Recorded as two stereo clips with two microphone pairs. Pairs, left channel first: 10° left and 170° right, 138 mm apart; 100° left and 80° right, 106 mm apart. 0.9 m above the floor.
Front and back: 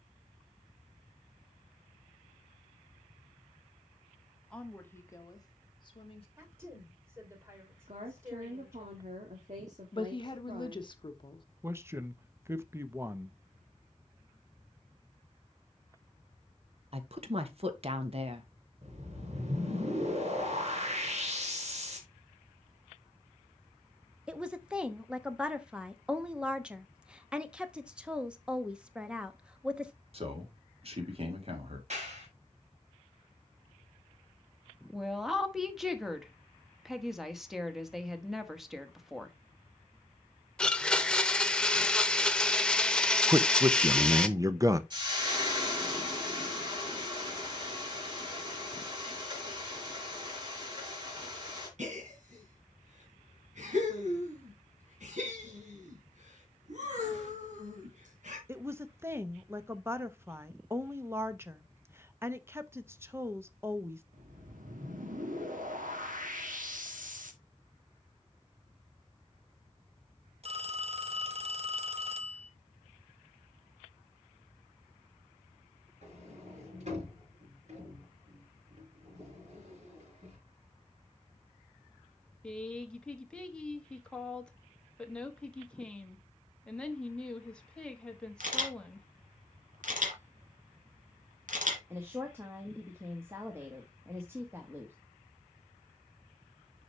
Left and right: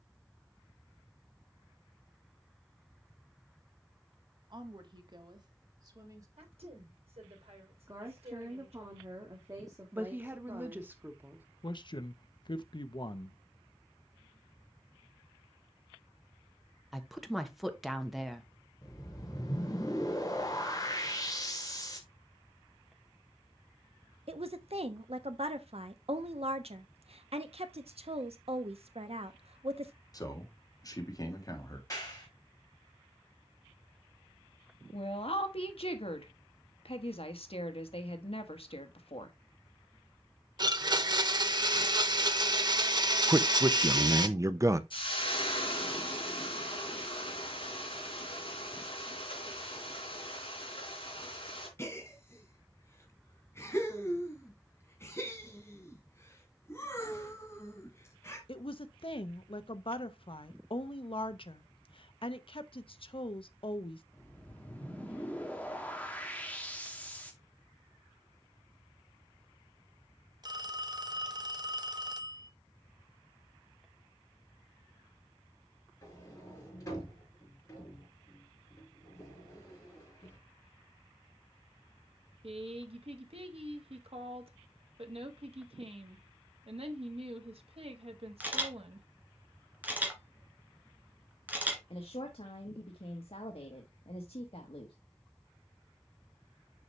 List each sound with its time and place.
4.5 s a woman speaking: 70° right, 1.2 m; by 6.3 s 35° right, 1.8 m
6.4 s a woman speaking: 100° right, 3 m
7.9 s a woman speaking: 140° right, 1.4 m
9.9 s a woman speaking: 20° right, 1.0 m
11.6 s a man speaking: 120° left, 0.7 m
16.9 s a woman speaking: 170° right, 1.0 m
18.8 s a whoosh: 155° left, 1.8 m
24.3 s a woman speaking: 85° right, 0.9 m
30.1 s a man speaking: 150° left, 1.9 m
31.9 s a clap: 155° left, 4.5 m
34.9 s a woman speaking: 105° left, 1.2 m
40.6 s a blender: 65° right, 0.7 m
43.3 s a man speaking: 115° right, 0.6 m
44.9 s frying: 135° left, 3.5 m
51.8 s a gasp: 165° left, 2.5 m
58.5 s a woman speaking: 120° left, 0.7 m
64.1 s a whoosh: 175° left, 1.3 m
70.4 s a phone ringing: 130° right, 0.7 m
76.0 s a sliding door: 160° left, 5 m
82.4 s a woman speaking: 70° right, 1.2 m
88.4 s a camera shutter: 155° right, 2 m
91.9 s a woman speaking: 120° left, 1.2 m